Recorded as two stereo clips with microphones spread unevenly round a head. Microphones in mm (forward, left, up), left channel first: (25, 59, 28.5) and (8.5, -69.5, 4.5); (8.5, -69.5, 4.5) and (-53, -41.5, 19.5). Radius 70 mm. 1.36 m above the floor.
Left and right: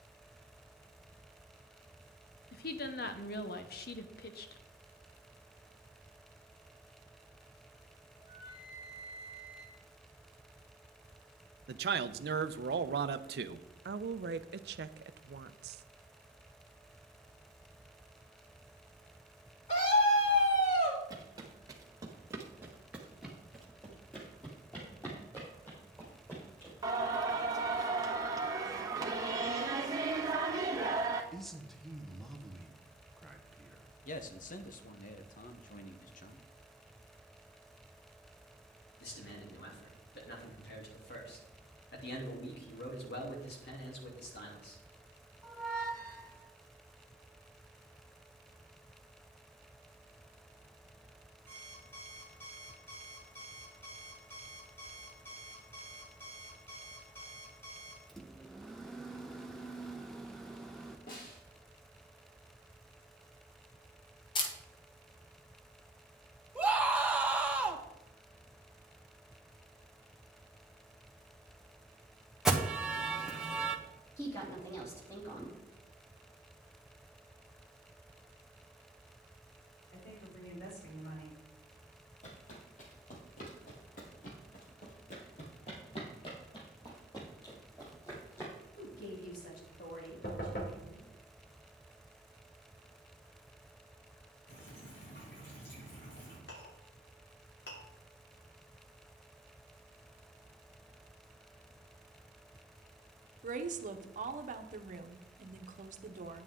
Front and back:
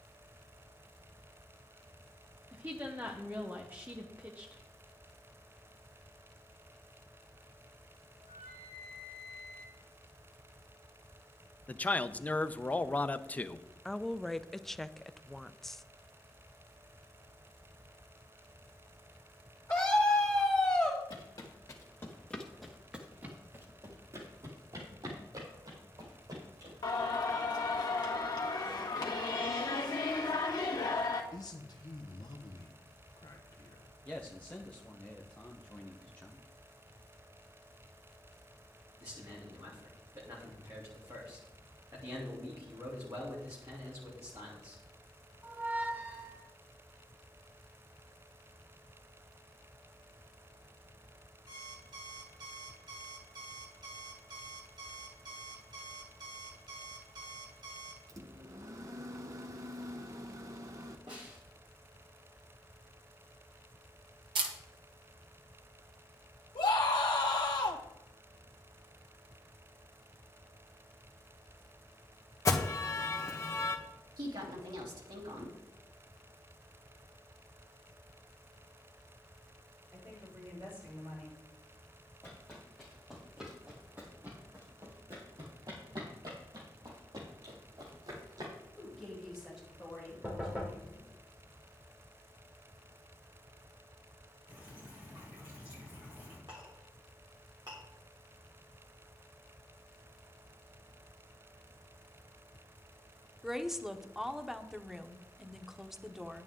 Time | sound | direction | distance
2.5 | a woman speaking | 80° left | 0.9 m
8.2 | a flute | 130° left | 5.5 m
11.7 | a man speaking | 95° right | 0.6 m
13.8 | a woman speaking | 115° right | 0.5 m
19.7 | a scream | 45° left | 5.5 m
21.1 | footsteps | 35° right | 2.0 m
26.8 | singing | 35° right | 1.6 m
31.3 | a man speaking | 10° right | 1.4 m
34.0 | a man speaking | 55° left | 0.9 m
39.0 | a man speaking | 90° left | 3 m
45.4 | a squeak | 150° left | 1.2 m
51.5 | an alarm clock | 155° left | 2 m
58.1 | a microwave | 165° left | 0.7 m
61.1 | a snare drum | 105° left | 2 m
64.3 | a camera shutter | 140° left | 1.1 m
66.5 | a scream | 20° right | 1.6 m
72.5 | an alarm | 20° right | 1.4 m
74.2 | a woman speaking | 155° left | 2.5 m
79.9 | a woman speaking | 85° left | 5.5 m
82.2 | footsteps | 60° left | 3.5 m
88.8 | a woman speaking | 65° left | 5.5 m
90.2 | knocking | 75° left | 2.5 m
94.5 | dripping | 90° left | 5.5 m
96.5 | a clink | 95° left | 3 m
103.4 | a woman speaking | 115° right | 1.0 m